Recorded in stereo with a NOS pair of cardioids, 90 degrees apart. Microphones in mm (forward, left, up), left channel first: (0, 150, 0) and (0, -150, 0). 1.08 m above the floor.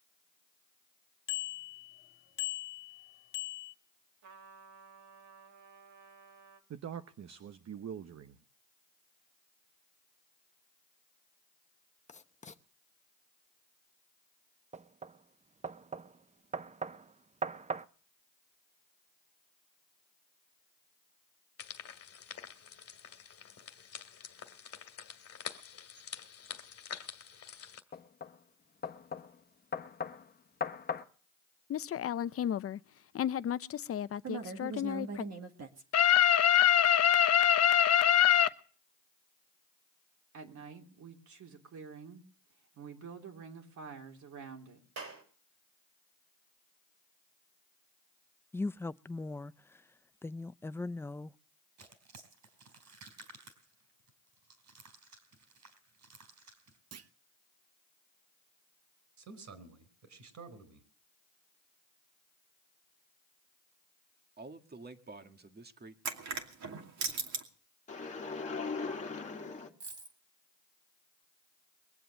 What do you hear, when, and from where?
1.3 s a bicycle bell: 40° left, 2 m
4.2 s a trumpet: 70° right, 2.5 m
6.7 s a man speaking: 55° right, 1.0 m
12.1 s writing: 20° left, 1.1 m
14.7 s knocking: 25° right, 0.7 m
21.6 s frying: 50° left, 1.8 m
27.9 s knocking: 30° left, 1.4 m
31.7 s a woman speaking: 50° left, 0.7 m
34.2 s a woman speaking: 55° right, 2 m
35.9 s a scream: 55° left, 1.0 m
40.3 s a woman speaking: 65° right, 3 m
45.0 s a clap: 55° right, 3.5 m
48.5 s a woman speaking: 5° left, 0.5 m
51.8 s tearing paper: 65° right, 4.5 m
56.9 s a clunk: 55° right, 1.0 m
59.2 s a man speaking: 65° right, 4.5 m
64.4 s a man speaking: 30° right, 1.7 m
66.0 s crushing: 60° right, 2.5 m
67.9 s a whoosh: 25° left, 2 m
69.8 s a dropped coin: 50° right, 3 m